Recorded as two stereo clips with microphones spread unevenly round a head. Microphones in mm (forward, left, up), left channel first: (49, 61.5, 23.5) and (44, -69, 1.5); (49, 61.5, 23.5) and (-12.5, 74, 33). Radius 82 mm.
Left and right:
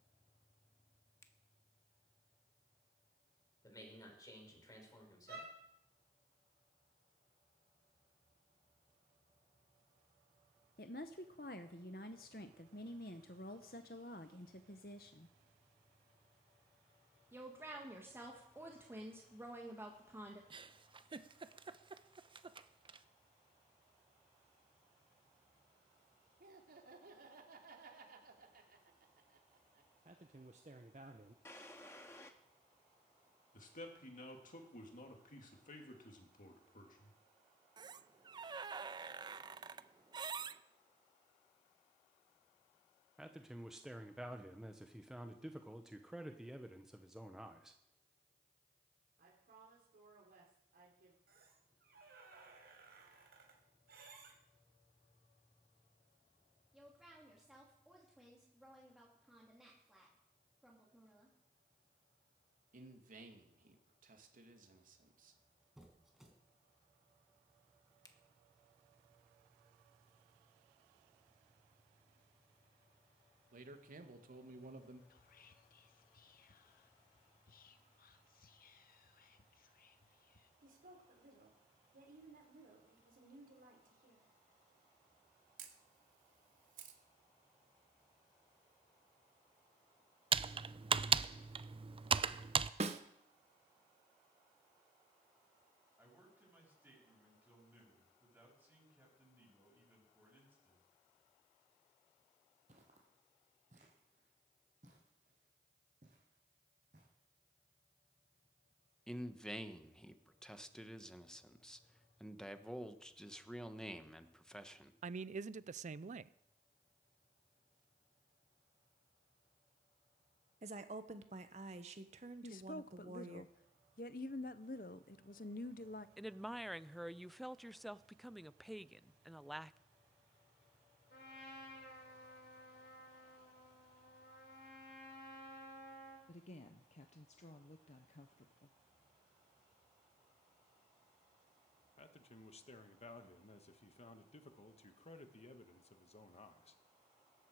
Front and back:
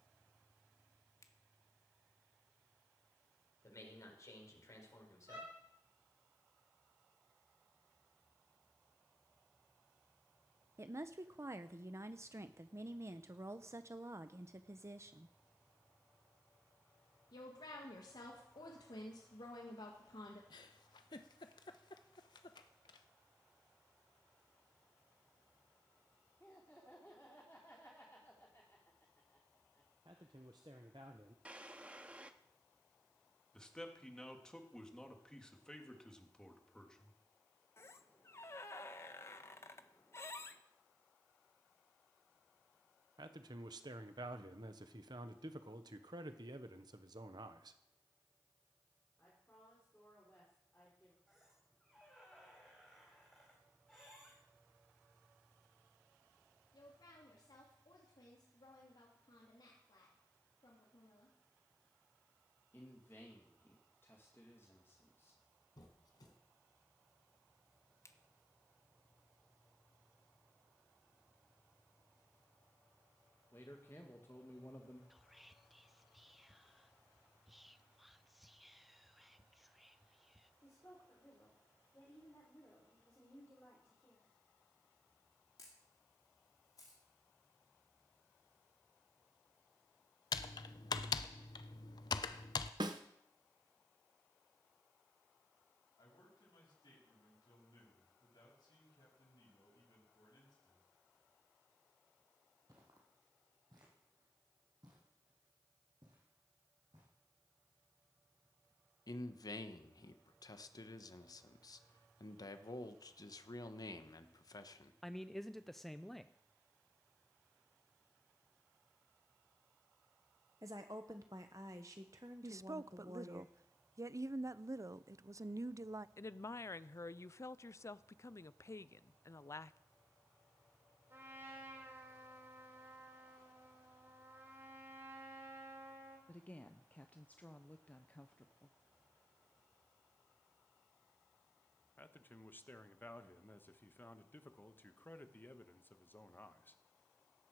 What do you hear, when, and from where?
1.2 s a finger snap: 20° left, 1.6 m
3.6 s a man speaking: 25° left, 5.5 m
5.3 s a violin: 125° right, 6.5 m
10.8 s a woman speaking: 125° left, 0.7 m
17.3 s a woman speaking: 20° right, 1.8 m
20.5 s a giggle: 40° right, 0.8 m
26.4 s laughter: 90° right, 3 m
30.1 s a man speaking: 145° right, 0.7 m
31.4 s a drawer: 135° left, 0.9 m
33.5 s a man speaking: 65° left, 3 m
37.8 s a squeak: 50° right, 0.5 m
43.2 s a man speaking: 175° right, 1.1 m
49.2 s a woman speaking: 90° right, 4 m
51.3 s a squeak: 100° right, 4 m
56.7 s a woman speaking: 5° right, 3 m
62.7 s a man speaking: 80° right, 2.5 m
65.8 s a squeak: straight ahead, 3.5 m
68.0 s a finger snap: 25° left, 1.6 m
73.5 s a man speaking: 80° right, 1.8 m
75.1 s whispering: 75° left, 1.2 m
80.6 s a woman speaking: 85° right, 5 m
85.6 s a camera shutter: 75° right, 2 m
90.3 s typing on a keyboard: 40° right, 0.6 m
92.8 s a snare drum: 145° right, 0.7 m
96.0 s a man speaking: 15° right, 7 m
102.7 s footsteps: 145° right, 3 m
109.1 s a man speaking: straight ahead, 1.3 m
115.0 s a man speaking: 95° right, 0.5 m
120.6 s a woman speaking: 135° right, 1.1 m
122.4 s a woman speaking: 125° left, 0.6 m
126.2 s a woman speaking: 10° right, 0.5 m
131.1 s a trumpet: 120° left, 4 m
136.3 s a woman speaking: 50° left, 1.0 m
142.0 s a man speaking: 50° left, 1.4 m